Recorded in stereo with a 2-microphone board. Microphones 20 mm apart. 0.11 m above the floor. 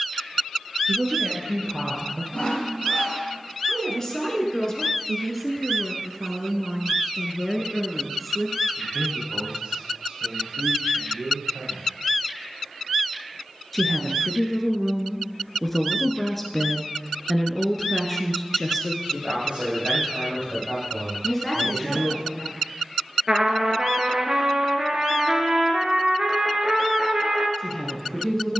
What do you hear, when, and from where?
0.9 s a woman speaking: 25° right (ahead or behind), 2.0 m; by 2.2 s 50° right (ahead or behind), 2.5 m
2.3 s sawing: 75° left (ahead or behind), 3.5 m
3.7 s a woman speaking: 25° left (ahead or behind), 1.8 m
5.1 s a woman speaking: 5° left (ahead or behind), 1.3 m
8.8 s a man speaking: 45° right (ahead or behind), 4 m
13.7 s a woman speaking: 10° left (ahead or behind), 1.2 m
19.0 s a man speaking: 70° right (ahead or behind), 5 m
21.2 s a woman speaking: 15° left (ahead or behind), 1.7 m
23.3 s a trumpet: 35° right (ahead or behind), 1.5 m
27.6 s a woman speaking: 25° left (ahead or behind), 2.5 m